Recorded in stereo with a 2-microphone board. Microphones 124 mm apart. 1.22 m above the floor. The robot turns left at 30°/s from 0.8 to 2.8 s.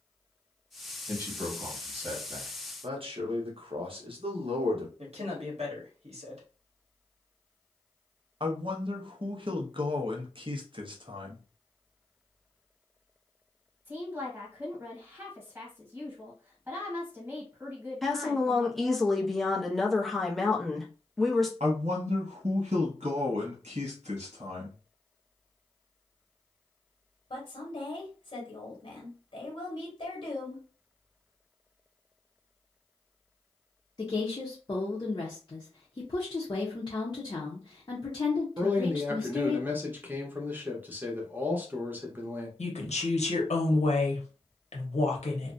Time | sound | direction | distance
1.1 | a man speaking | 10° right | 1.2 m
2.8 | a man speaking | 50° right (ahead or behind) | 0.8 m
5.0 | a man speaking | 60° right (ahead or behind) | 1.0 m
8.4 | a man speaking | 45° right (ahead or behind) | 0.6 m
13.8 | a woman speaking | 20° right (ahead or behind) | 1.3 m
18.0 | a woman speaking | centre (ahead or behind) | 0.6 m
21.6 | a man speaking | 70° right (ahead or behind) | 1.3 m
27.3 | a woman speaking | 45° left (ahead or behind) | 1.2 m
34.0 | a woman speaking | 35° left (ahead or behind) | 0.6 m
38.6 | a man speaking | 15° right (ahead or behind) | 0.8 m
42.6 | a woman speaking | 70° left (ahead or behind) | 0.9 m